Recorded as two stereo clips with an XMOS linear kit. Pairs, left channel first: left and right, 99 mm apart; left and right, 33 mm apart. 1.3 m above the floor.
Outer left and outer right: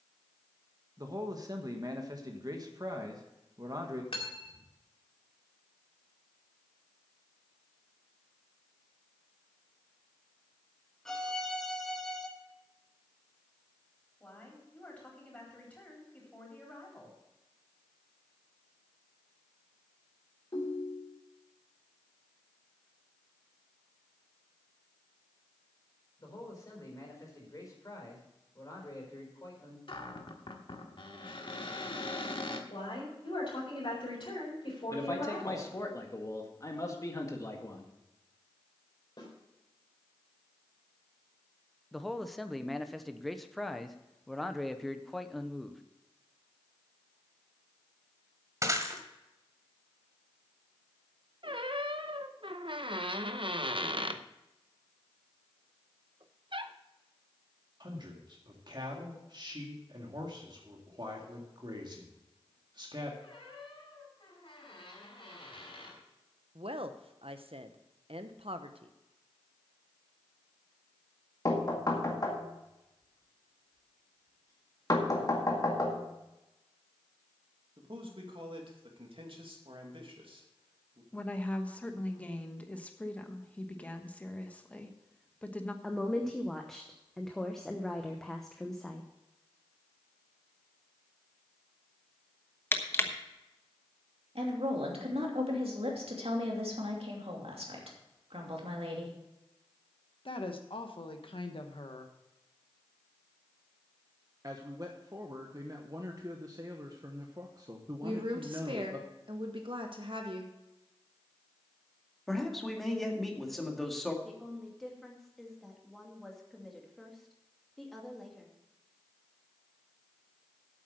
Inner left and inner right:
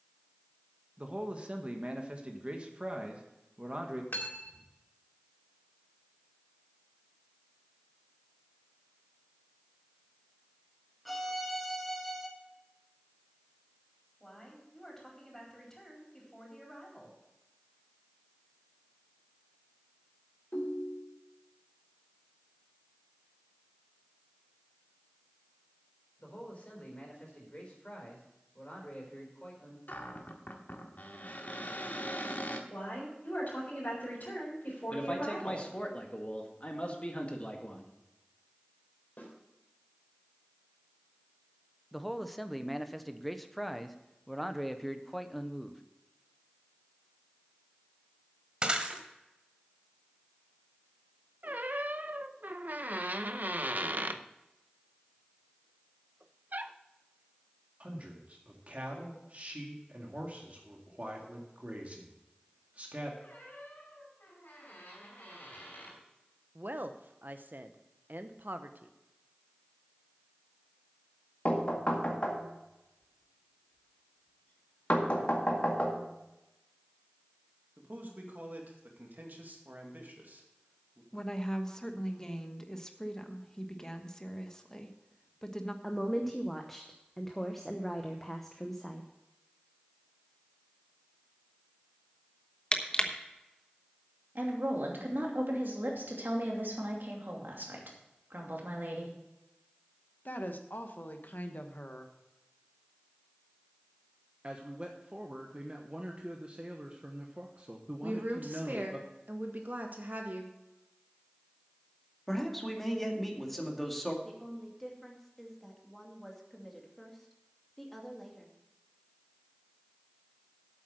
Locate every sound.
1.0 s a man speaking: 40° right (ahead or behind), 1.3 m
4.1 s cutlery clinking: 70° left (ahead or behind), 1.9 m
11.1 s a violin: 5° left (ahead or behind), 1.4 m
14.2 s a woman speaking: 20° left (ahead or behind), 4 m
20.5 s a ringtone: 50° left (ahead or behind), 2 m
26.2 s a man speaking: 35° left (ahead or behind), 4.5 m
29.9 s a cupboard door: 60° left (ahead or behind), 1.3 m
32.7 s a woman speaking: 60° left (ahead or behind), 4 m
34.9 s a man speaking: 35° left (ahead or behind), 1.9 m
39.2 s a snare drum: 50° left (ahead or behind), 4 m
41.9 s a man speaking: centre (ahead or behind), 0.8 m
48.6 s breaking glass: 35° right (ahead or behind), 1.4 m
51.4 s a squeak: 60° right (ahead or behind), 0.6 m
57.8 s a man speaking: 50° right (ahead or behind), 2.0 m
63.2 s a squeak: 60° left (ahead or behind), 5.5 m
66.5 s a woman speaking: 70° right (ahead or behind), 0.8 m
71.5 s knocking: 40° left (ahead or behind), 1.9 m
77.8 s a man speaking: 60° right (ahead or behind), 2.5 m
81.1 s a woman speaking: 15° left (ahead or behind), 1.1 m
85.8 s a woman speaking: 5° left (ahead or behind), 0.9 m
92.7 s crushing: 25° left (ahead or behind), 1.0 m
94.3 s a woman speaking: 80° right, 2.5 m
100.2 s a woman speaking: 65° left (ahead or behind), 1.2 m
104.4 s a man speaking: 40° right (ahead or behind), 1.1 m
108.0 s a woman speaking: 60° right (ahead or behind), 1.6 m
112.3 s a man speaking: centre (ahead or behind), 2.0 m
114.2 s a woman speaking: centre (ahead or behind), 2 m